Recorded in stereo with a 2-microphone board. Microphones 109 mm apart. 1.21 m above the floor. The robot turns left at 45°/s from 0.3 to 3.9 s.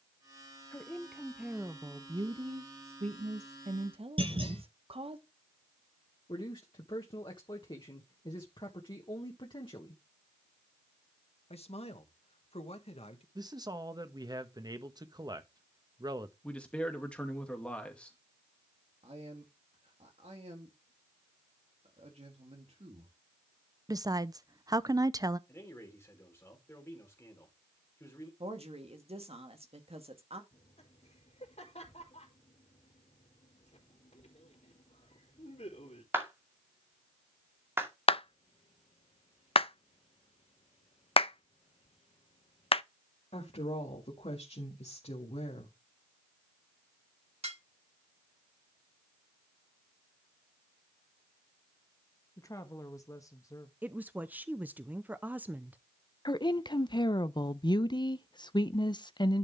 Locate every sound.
0.7 s a woman speaking: 25° left, 0.8 m; by 5.2 s 120° right, 0.8 m
4.2 s a clunk: 55° right (ahead or behind), 7.5 m
6.3 s a man speaking: 45° left (ahead or behind), 1.2 m
11.5 s a man speaking: 65° left (ahead or behind), 1.5 m
13.3 s a man speaking: 40° right (ahead or behind), 1.1 m
16.4 s a man speaking: 10° left (ahead or behind), 2 m
19.0 s a man speaking: 70° right (ahead or behind), 2.5 m
23.9 s a woman speaking: 35° right (ahead or behind), 0.5 m
25.5 s a man speaking: 25° left (ahead or behind), 3.5 m
28.4 s a woman speaking: 65° right (ahead or behind), 1.8 m
30.5 s laughter: 80° left, 2.5 m
36.1 s a clap: 20° right (ahead or behind), 2.5 m
38.1 s a clap: 60° left (ahead or behind), 0.5 m
43.3 s a woman speaking: 75° left (ahead or behind), 2.0 m
47.4 s dishes clattering: 70° right (ahead or behind), 1.6 m
52.4 s a woman speaking: 30° left (ahead or behind), 1.3 m
53.8 s a woman speaking: 15° right (ahead or behind), 0.6 m
56.2 s a woman speaking: 45° left (ahead or behind), 0.6 m